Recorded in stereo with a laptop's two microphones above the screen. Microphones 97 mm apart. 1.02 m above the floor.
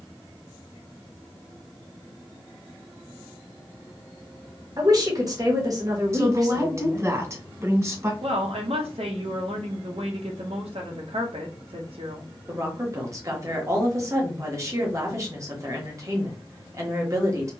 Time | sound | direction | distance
4.8 | a woman speaking | 40° right (ahead or behind) | 1.0 m
6.1 | a woman speaking | 25° right (ahead or behind) | 1.6 m
8.2 | a woman speaking | 80° right | 0.8 m
12.5 | a woman speaking | 35° right (ahead or behind) | 1.0 m